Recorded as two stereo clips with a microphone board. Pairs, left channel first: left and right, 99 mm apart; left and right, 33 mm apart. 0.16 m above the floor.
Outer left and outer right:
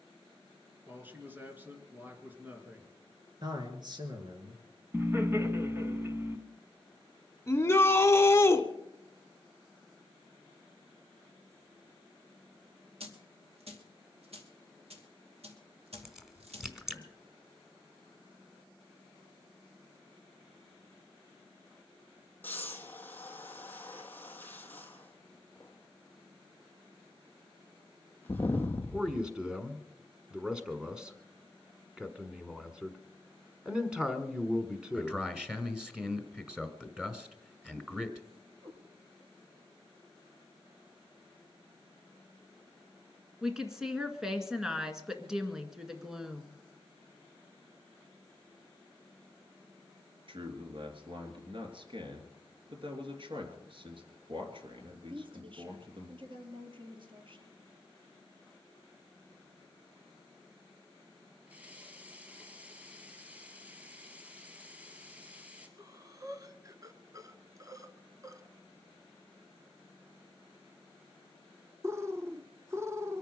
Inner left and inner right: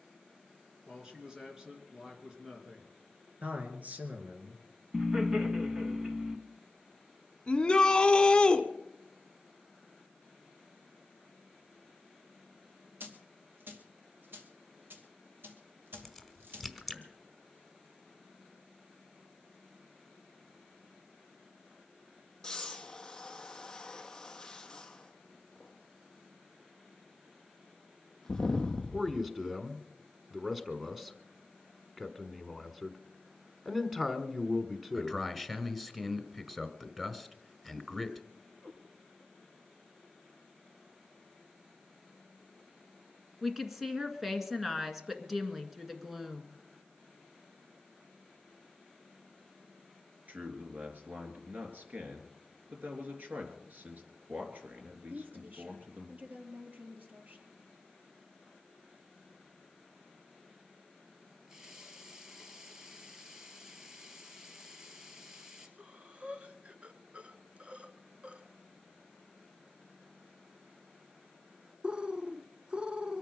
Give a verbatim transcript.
While she was absent, life was nothing. Time similarly. No! We're used to them, the rest of us, Captain Nemo answered. And in time you will be too. Her dry chamois skin picks up the dust and grit. We could see her face and eyes, but dimly through the gloom. True, the last line did not scan, but that was a trifle, since the quatrain at least conformed to them.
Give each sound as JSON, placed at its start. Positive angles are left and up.
{"t": 0.9, "sound": "a man speaking", "side_deg": -20, "distance_m": 2.5}
{"t": 3.4, "sound": "a man speaking", "side_deg": -45, "distance_m": 3.0}
{"t": 4.9, "sound": "laughter", "side_deg": -20, "distance_m": 1.0}
{"t": 7.5, "sound": "a shout", "side_deg": 25, "distance_m": 1.2}
{"t": 13.0, "sound": "a dropped coin", "side_deg": -85, "distance_m": 2.5}
{"t": 15.9, "sound": "a crack", "side_deg": -5, "distance_m": 1.5}
{"t": 22.4, "sound": "breathing", "side_deg": 20, "distance_m": 1.2}
{"t": 28.9, "sound": "a man speaking", "side_deg": -10, "distance_m": 1.3}
{"t": 34.9, "sound": "a man speaking", "side_deg": -10, "distance_m": 1.6}
{"t": 38.6, "sound": "a cat meowing", "side_deg": -60, "distance_m": 6.5}
{"t": 43.4, "sound": "a woman speaking", "side_deg": -5, "distance_m": 1.8}
{"t": 50.3, "sound": "a man speaking", "side_deg": -60, "distance_m": 3.0}
{"t": 55.1, "sound": "a woman speaking", "side_deg": -60, "distance_m": 4.0}
{"t": 61.5, "sound": "a running tap", "side_deg": -15, "distance_m": 2.0}
{"t": 65.8, "sound": "breathing", "side_deg": -35, "distance_m": 1.3}
{"t": 71.8, "sound": "a bird", "side_deg": -30, "distance_m": 0.5}